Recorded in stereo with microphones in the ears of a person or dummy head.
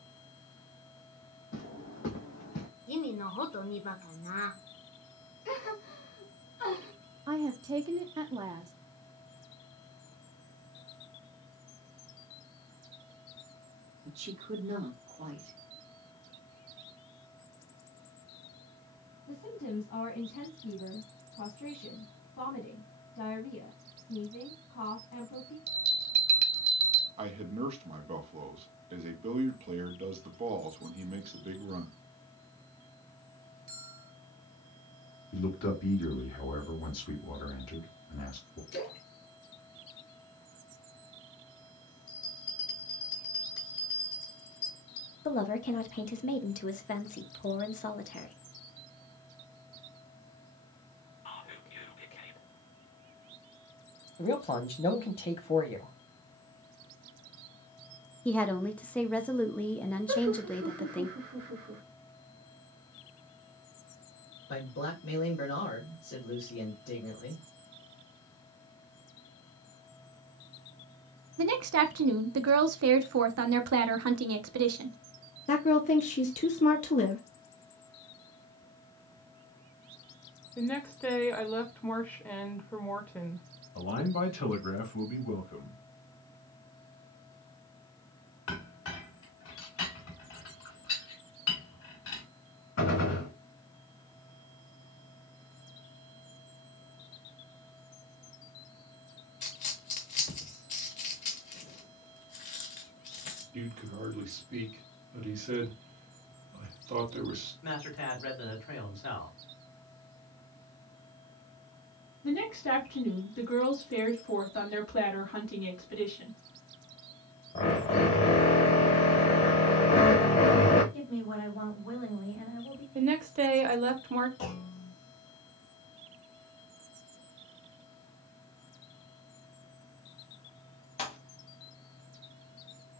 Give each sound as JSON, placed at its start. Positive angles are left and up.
{"t": 1.5, "sound": "footsteps", "side_deg": 65, "distance_m": 2.5}
{"t": 2.9, "sound": "a woman speaking", "side_deg": 35, "distance_m": 0.7}
{"t": 5.5, "sound": "a gasp", "side_deg": 50, "distance_m": 2.0}
{"t": 7.3, "sound": "a woman speaking", "side_deg": -20, "distance_m": 0.6}
{"t": 14.0, "sound": "a woman speaking", "side_deg": -35, "distance_m": 1.9}
{"t": 19.3, "sound": "a woman speaking", "side_deg": 60, "distance_m": 1.8}
{"t": 25.7, "sound": "a bell", "side_deg": -35, "distance_m": 0.7}
{"t": 27.2, "sound": "a man speaking", "side_deg": -35, "distance_m": 1.1}
{"t": 33.7, "sound": "a bell", "side_deg": -35, "distance_m": 2.5}
{"t": 35.3, "sound": "a man speaking", "side_deg": 65, "distance_m": 3.0}
{"t": 38.7, "sound": "a splash", "side_deg": 50, "distance_m": 1.6}
{"t": 42.1, "sound": "a bell", "side_deg": 80, "distance_m": 3.0}
{"t": 45.2, "sound": "a woman speaking", "side_deg": 35, "distance_m": 0.8}
{"t": 51.2, "sound": "whispering", "side_deg": 30, "distance_m": 0.7}
{"t": 54.2, "sound": "a man speaking", "side_deg": 25, "distance_m": 0.9}
{"t": 58.2, "sound": "a woman speaking", "side_deg": 5, "distance_m": 0.6}
{"t": 60.1, "sound": "laughter", "side_deg": -55, "distance_m": 1.6}
{"t": 64.5, "sound": "a man speaking", "side_deg": 65, "distance_m": 2.5}
{"t": 71.4, "sound": "a woman speaking", "side_deg": -75, "distance_m": 0.6}
{"t": 75.5, "sound": "a woman speaking", "side_deg": 35, "distance_m": 0.6}
{"t": 80.6, "sound": "a woman speaking", "side_deg": 5, "distance_m": 0.6}
{"t": 83.8, "sound": "a man speaking", "side_deg": 65, "distance_m": 1.6}
{"t": 88.5, "sound": "a clink", "side_deg": 70, "distance_m": 3.5}
{"t": 92.8, "sound": "a gunshot", "side_deg": 65, "distance_m": 3.0}
{"t": 99.4, "sound": "a dropped coin", "side_deg": 35, "distance_m": 1.0}
{"t": 103.5, "sound": "a man speaking", "side_deg": -40, "distance_m": 2.0}
{"t": 107.6, "sound": "a man speaking", "side_deg": 75, "distance_m": 3.0}
{"t": 112.2, "sound": "a woman speaking", "side_deg": 70, "distance_m": 2.5}
{"t": 117.5, "sound": "a drill", "side_deg": 30, "distance_m": 0.8}
{"t": 120.9, "sound": "a woman speaking", "side_deg": 75, "distance_m": 3.0}
{"t": 123.0, "sound": "a woman speaking", "side_deg": -35, "distance_m": 0.7}
{"t": 124.4, "sound": "a clunk", "side_deg": 65, "distance_m": 1.9}
{"t": 131.0, "sound": "a pop", "side_deg": 30, "distance_m": 0.9}